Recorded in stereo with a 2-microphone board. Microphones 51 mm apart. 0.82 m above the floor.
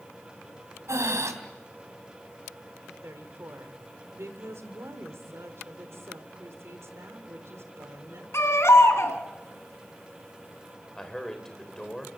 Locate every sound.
0.9 s breathing: 75° right (ahead or behind), 3.5 m
3.0 s a woman speaking: 65° right (ahead or behind), 3 m
8.3 s a baby crying: 65° left (ahead or behind), 3 m
10.9 s a man speaking: 10° left (ahead or behind), 4 m